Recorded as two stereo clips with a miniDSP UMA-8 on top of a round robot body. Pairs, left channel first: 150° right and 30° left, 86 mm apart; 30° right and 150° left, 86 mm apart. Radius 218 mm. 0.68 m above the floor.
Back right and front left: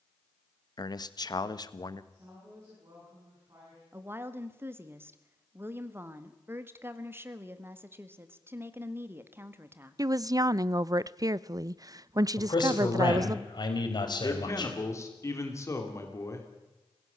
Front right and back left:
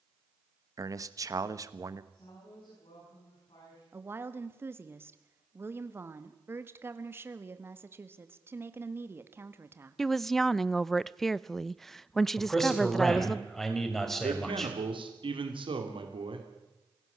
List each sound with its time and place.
0.8 s a man speaking: 170° right, 1.4 m
2.1 s a woman speaking: 25° right, 10 m
3.9 s a woman speaking: 90° left, 1.7 m
10.0 s a woman speaking: 55° left, 0.7 m
12.4 s a man speaking: 115° right, 4 m
14.2 s a man speaking: 155° left, 3 m